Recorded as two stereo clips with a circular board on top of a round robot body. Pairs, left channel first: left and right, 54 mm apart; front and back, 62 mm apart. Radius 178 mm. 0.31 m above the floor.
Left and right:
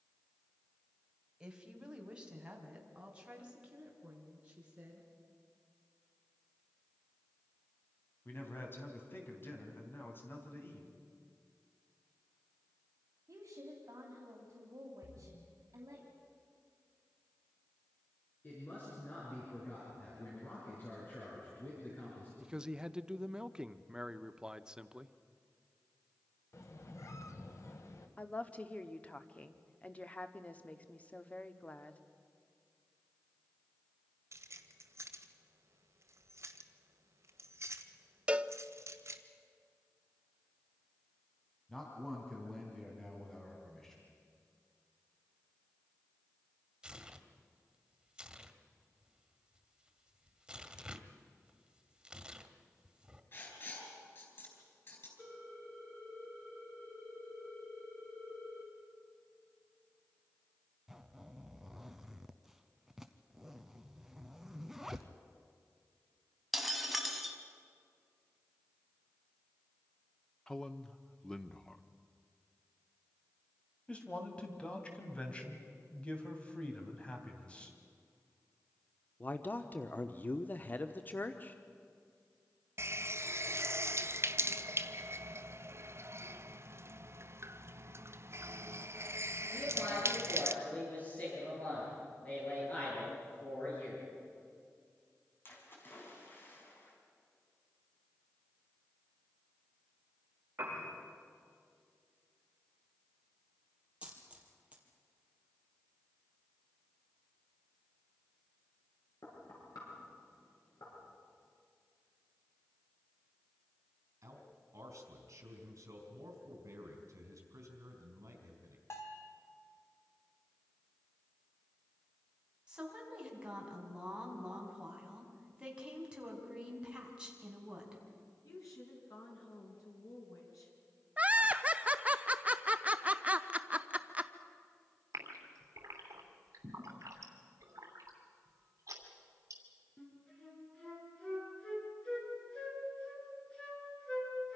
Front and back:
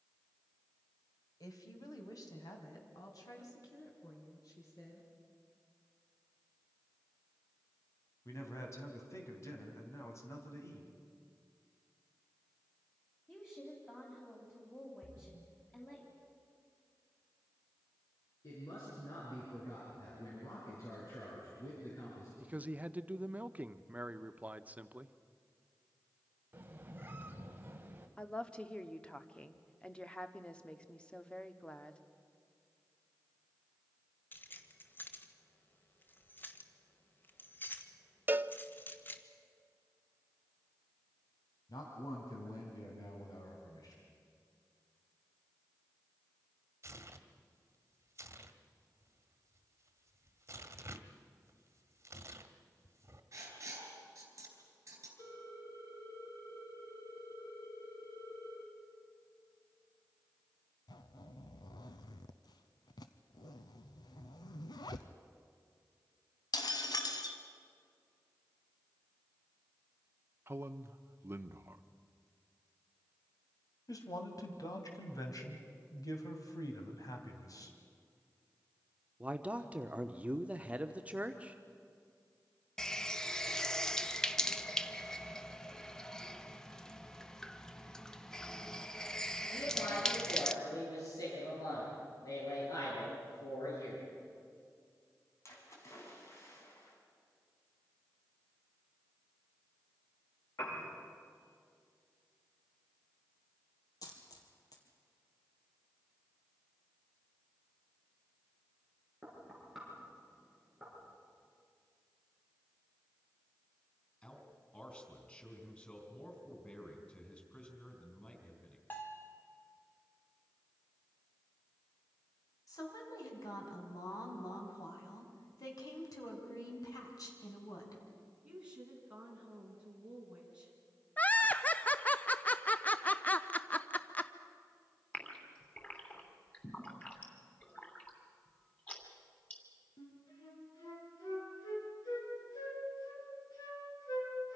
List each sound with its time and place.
1.4 s a woman speaking: 15° right, 2.5 m; by 5.1 s 25° right, 6 m
8.2 s a man speaking: 40° left, 3.5 m
13.3 s a woman speaking: 60° right, 3 m
15.0 s a splash: 70° left, 3 m
18.4 s a man speaking: 35° left, 5.5 m
22.4 s a man speaking: 150° right, 1.0 m
26.5 s a squeak: 120° left, 1.5 m
28.2 s a woman speaking: 55° left, 1.4 m
34.3 s keys jangling: 60° right, 1.4 m
38.3 s a cowbell: 145° right, 0.8 m
41.7 s a man speaking: 10° left, 3.5 m
46.8 s tearing paper: 160° right, 1.7 m
53.3 s writing: 135° left, 4.5 m
55.2 s a ringtone: 20° left, 6.5 m
60.9 s a zipper: 5° right, 0.6 m
66.5 s breaking glass: straight ahead, 1.8 m
70.5 s a man speaking: 160° left, 1.0 m
73.9 s a man speaking: 20° left, 3 m
79.2 s a man speaking: 125° left, 1.1 m
82.8 s a running tap: 80° right, 1.0 m
89.5 s a man speaking: 30° left, 9 m
95.5 s a splash: 40° left, 4.5 m
100.6 s a piano: 40° right, 9.5 m
104.0 s a dropped coin: 25° right, 3 m
109.2 s knocking: 95° left, 8 m
114.2 s a man speaking: 70° right, 4.5 m
118.9 s a bell: 60° left, 3 m
122.7 s a woman speaking: 20° right, 4.5 m
128.4 s a woman speaking: 105° left, 4 m
131.2 s laughter: 45° right, 1.0 m
135.1 s a gasp: 65° right, 3 m
140.0 s a flute: 15° left, 5.5 m